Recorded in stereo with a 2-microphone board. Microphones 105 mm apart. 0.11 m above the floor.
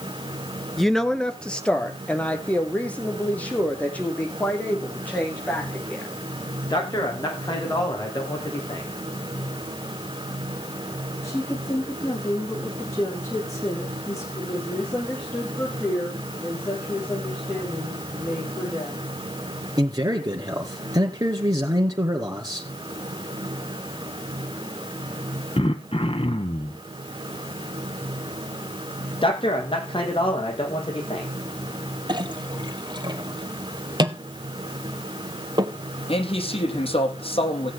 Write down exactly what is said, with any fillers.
You know enough to start, and I feel reasonably sure that you will be quite able to change back again. Doctor, I'm not kind at all, and I don't want to be thanked. She could think of nothing but what the judge had said. He was misunderstood for fear, and such misunderstanding made for death. In very good health, and appears resigned to her loss. Doctor, I'm not kind at all, and I don't want to be thanked. And he seated himself solemnly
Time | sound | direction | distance
0.8 | a woman speaking | centre (ahead or behind) | 1.2 m
6.7 | a man speaking | 40° left (ahead or behind) | 9 m
11.2 | a woman speaking | 30° left (ahead or behind) | 8.5 m
14.3 | a woman speaking | 30° left (ahead or behind) | 7 m
19.8 | a man speaking | 35° right (ahead or behind) | 1.9 m
25.6 | throat clearing | 65° left (ahead or behind) | 1.3 m
29.2 | a man speaking | 55° left (ahead or behind) | 6 m
32.1 | a clink | 45° right (ahead or behind) | 1.6 m
36.1 | a man speaking | 65° left (ahead or behind) | 4.5 m